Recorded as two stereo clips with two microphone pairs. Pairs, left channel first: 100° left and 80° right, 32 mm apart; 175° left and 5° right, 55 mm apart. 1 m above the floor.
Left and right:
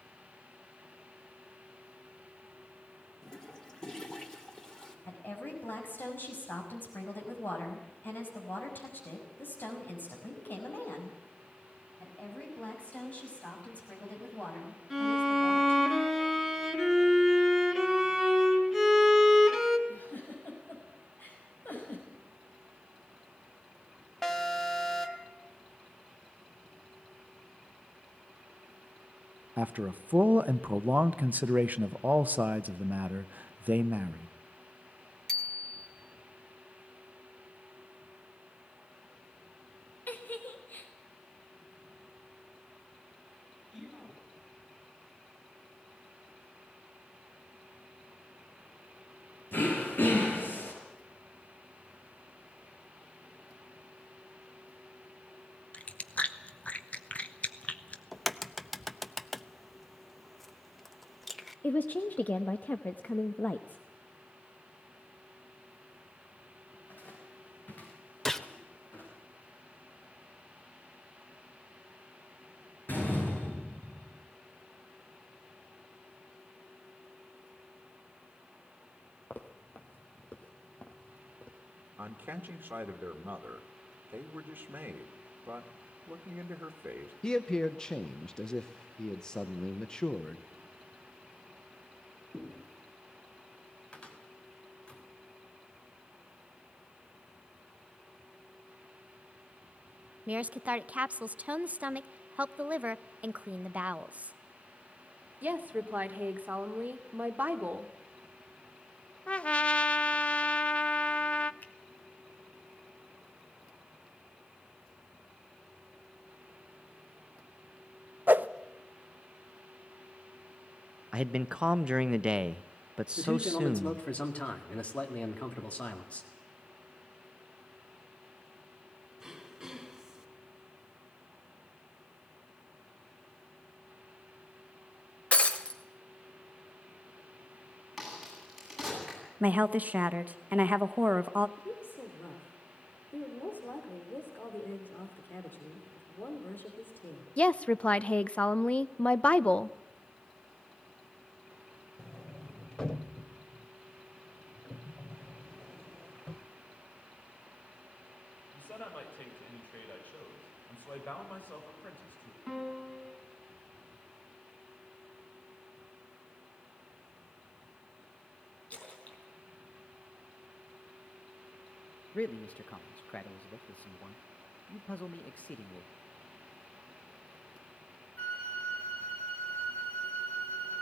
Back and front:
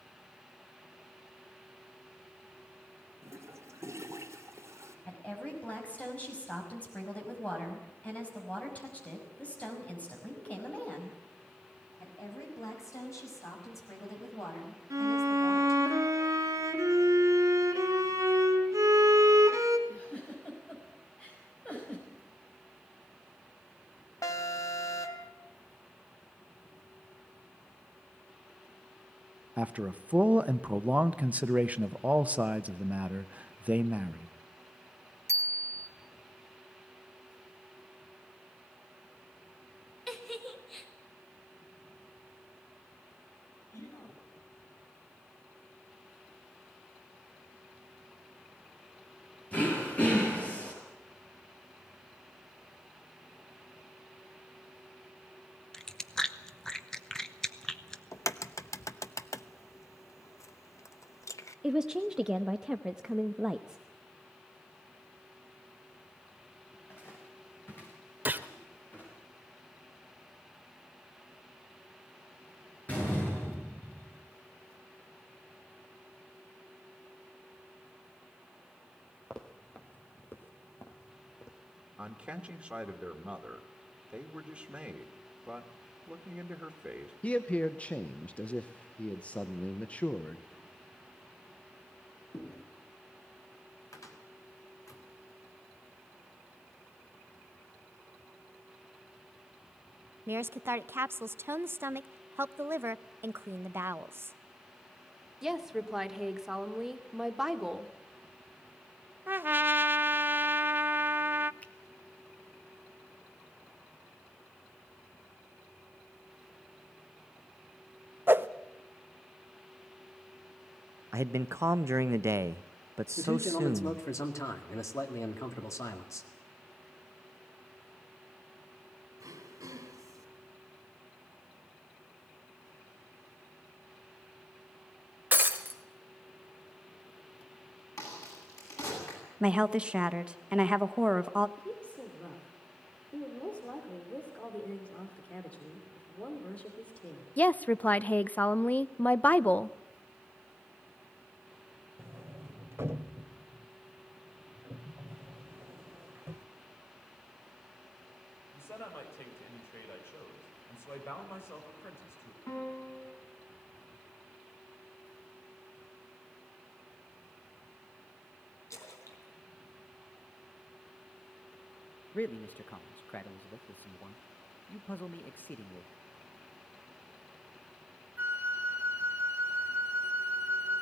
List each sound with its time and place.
3.2 s a toilet flushing: 30° left, 3 m
5.0 s a woman speaking: 110° left, 6 m
12.0 s a woman speaking: 150° left, 6.5 m
14.9 s a violin: 10° left, 3 m
19.9 s a giggle: 105° left, 6 m
24.2 s an alarm: straight behind, 1.4 m
29.6 s a man speaking: 65° right, 0.6 m
35.3 s a bicycle bell: 25° left, 2.5 m
40.1 s a giggle: 85° left, 1.9 m
43.7 s a man speaking: 165° right, 9.5 m
49.5 s throat clearing: 110° left, 6 m
55.7 s chewing: 95° left, 1.0 m
58.1 s a crack: 170° right, 0.7 m
61.6 s a woman speaking: 70° left, 0.8 m
66.7 s footsteps: 125° left, 6 m; by 69.2 s 120° left, 7 m
68.2 s a gunshot: 25° left, 0.8 m
72.9 s a door slam: 110° left, 9.5 m
79.3 s footsteps: 95° left, 2 m; by 81.6 s 155° left, 2.5 m
82.0 s a man speaking: 75° right, 1.3 m
87.2 s a man speaking: 135° left, 0.9 m
92.3 s a thud: straight behind, 5.5 m
93.9 s a cupboard door: 155° left, 3.5 m
100.3 s a woman speaking: 40° right, 0.6 m
105.4 s a woman speaking: 85° right, 1.4 m
109.3 s a trumpet: 50° left, 0.6 m
111.6 s a finger snap: 110° left, 1.7 m
118.3 s a whoosh: 55° right, 0.7 m
121.1 s a man speaking: 25° right, 0.6 m
123.2 s a man speaking: 145° left, 2 m
129.2 s throat clearing: 5° right, 3 m
135.3 s breaking glass: 50° left, 1.6 m
138.0 s a crack: 170° right, 10 m
139.4 s a woman speaking: 70° right, 1.0 m
141.6 s a woman speaking: 105° left, 3 m
147.4 s a woman speaking: 125° left, 0.5 m
152.0 s a sliding door: 30° left, 1.3 m
158.5 s a man speaking: 130° left, 4.5 m
162.5 s a piano: 175° right, 5 m
168.7 s a splash: 145° left, 4 m
172.1 s a man speaking: 125° left, 1.0 m
178.2 s a flute: 55° left, 3 m